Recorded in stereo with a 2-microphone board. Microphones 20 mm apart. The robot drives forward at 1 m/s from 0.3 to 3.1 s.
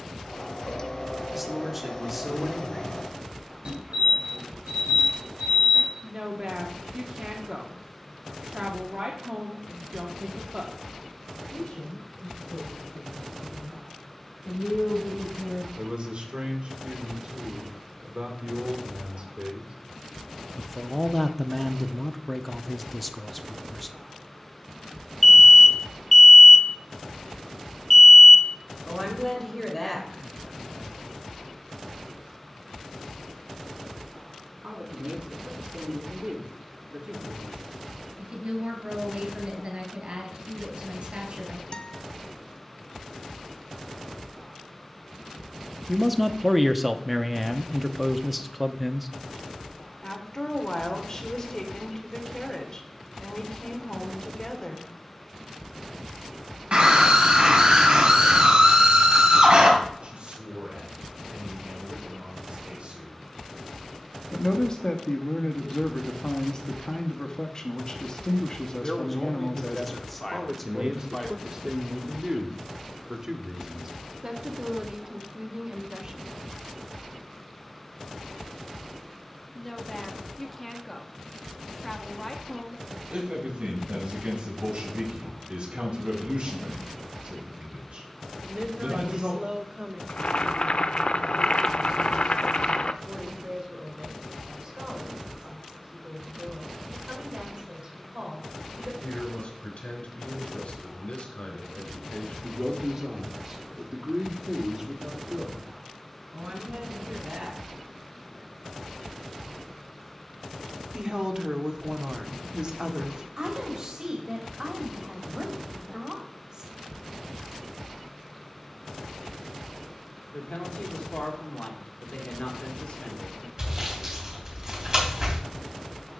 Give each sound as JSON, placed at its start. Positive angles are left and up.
{"t": 1.3, "sound": "a man speaking", "side_deg": -10, "distance_m": 1.2}
{"t": 3.6, "sound": "a fire alarm", "side_deg": -65, "distance_m": 5.0}
{"t": 6.0, "sound": "a woman speaking", "side_deg": -45, "distance_m": 1.0}
{"t": 11.3, "sound": "a woman speaking", "side_deg": 65, "distance_m": 5.0}
{"t": 15.8, "sound": "a man speaking", "side_deg": -60, "distance_m": 2.5}
{"t": 20.6, "sound": "a man speaking", "side_deg": 5, "distance_m": 0.7}
{"t": 25.2, "sound": "an alarm", "side_deg": 10, "distance_m": 0.6}
{"t": 28.9, "sound": "a woman speaking", "side_deg": 5, "distance_m": 2.5}
{"t": 34.6, "sound": "a man speaking", "side_deg": -75, "distance_m": 6.5}
{"t": 38.2, "sound": "a woman speaking", "side_deg": -65, "distance_m": 4.0}
{"t": 41.7, "sound": "a guitar", "side_deg": 50, "distance_m": 0.7}
{"t": 45.9, "sound": "a man speaking", "side_deg": -5, "distance_m": 0.6}
{"t": 50.0, "sound": "a woman speaking", "side_deg": 30, "distance_m": 1.9}
{"t": 56.7, "sound": "a scream", "side_deg": -60, "distance_m": 4.5}
{"t": 60.0, "sound": "a man speaking", "side_deg": -80, "distance_m": 6.5}
{"t": 64.3, "sound": "a man speaking", "side_deg": 30, "distance_m": 1.1}
{"t": 68.8, "sound": "a man speaking", "side_deg": 10, "distance_m": 1.5}
{"t": 70.3, "sound": "a man speaking", "side_deg": -30, "distance_m": 1.3}
{"t": 74.2, "sound": "a woman speaking", "side_deg": -35, "distance_m": 1.0}
{"t": 79.5, "sound": "a woman speaking", "side_deg": 5, "distance_m": 1.1}
{"t": 83.1, "sound": "a man speaking", "side_deg": -65, "distance_m": 4.0}
{"t": 88.4, "sound": "a woman speaking", "side_deg": -50, "distance_m": 1.6}
{"t": 90.1, "sound": "boiling", "side_deg": 65, "distance_m": 0.5}
{"t": 93.0, "sound": "a woman speaking", "side_deg": -45, "distance_m": 3.0}
{"t": 99.0, "sound": "a man speaking", "side_deg": 65, "distance_m": 3.0}
{"t": 102.4, "sound": "a man speaking", "side_deg": -50, "distance_m": 1.5}
{"t": 106.3, "sound": "a woman speaking", "side_deg": -60, "distance_m": 4.0}
{"t": 110.9, "sound": "a woman speaking", "side_deg": -35, "distance_m": 1.4}
{"t": 113.4, "sound": "a woman speaking", "side_deg": -40, "distance_m": 1.8}
{"t": 120.3, "sound": "a woman speaking", "side_deg": 60, "distance_m": 2.0}
{"t": 123.6, "sound": "sawing", "side_deg": -25, "distance_m": 3.5}